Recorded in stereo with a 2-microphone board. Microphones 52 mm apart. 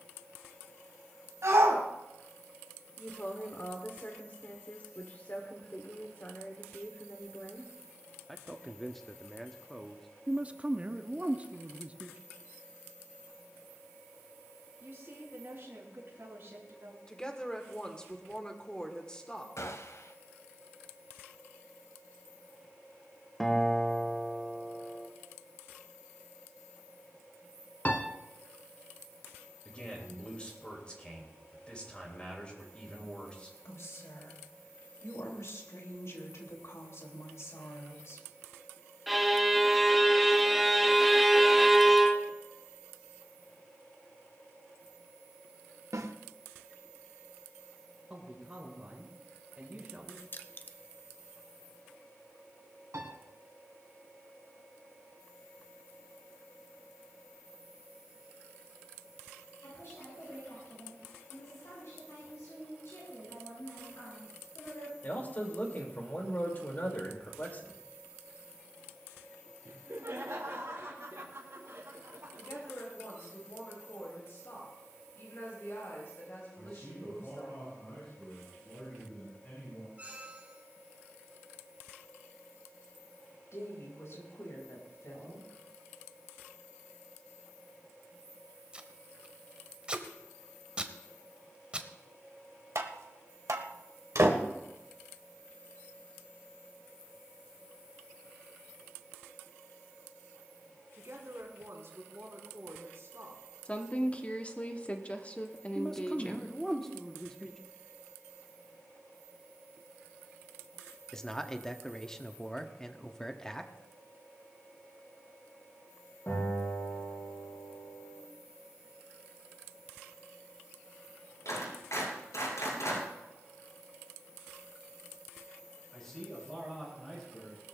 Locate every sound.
1.4 s a shout: 70° right (ahead or behind), 5.5 m
3.0 s a woman speaking: 40° left (ahead or behind), 1.5 m
8.3 s a man speaking: 5° left (ahead or behind), 0.8 m
10.3 s a man speaking: 25° right (ahead or behind), 0.9 m
14.8 s a woman speaking: 45° right (ahead or behind), 5 m
17.1 s a woman speaking: 15° left (ahead or behind), 1.8 m
19.6 s a gunshot: 65° left (ahead or behind), 0.9 m
23.4 s a guitar: centre (ahead or behind), 1.7 m
27.9 s a piano: 30° left (ahead or behind), 1.4 m
29.6 s a man speaking: 20° left (ahead or behind), 3 m
33.6 s a woman speaking: 65° left (ahead or behind), 3 m
39.1 s a violin: centre (ahead or behind), 0.8 m
45.9 s a snare drum: 75° right (ahead or behind), 1.0 m
48.1 s a man speaking: 15° right (ahead or behind), 2.5 m
50.3 s crushing: 45° left (ahead or behind), 0.6 m
52.9 s a piano: 85° right, 2.5 m
59.6 s a woman speaking: 60° left (ahead or behind), 8.5 m
65.0 s a man speaking: 35° left (ahead or behind), 2.5 m
69.7 s laughter: 60° right (ahead or behind), 2 m
72.4 s a woman speaking: 55° left (ahead or behind), 3.5 m
76.6 s a man speaking: 40° left (ahead or behind), 8 m
80.0 s a squeak: 25° right (ahead or behind), 1.4 m
83.5 s a woman speaking: 65° left (ahead or behind), 5 m
88.7 s tape being pulled: 20° right (ahead or behind), 1.0 m
92.8 s tapping: 65° right (ahead or behind), 1.1 m
94.2 s a door slam: 70° right (ahead or behind), 2 m
100.9 s a woman speaking: 55° right (ahead or behind), 5 m
103.7 s a woman speaking: 25° left (ahead or behind), 1.2 m
105.8 s a man speaking: 10° left (ahead or behind), 1.5 m
111.1 s a man speaking: 10° left (ahead or behind), 0.9 m
116.3 s a guitar: 55° left (ahead or behind), 8.5 m
121.5 s a clap: 80° left, 7 m
125.9 s a man speaking: 10° left (ahead or behind), 7.5 m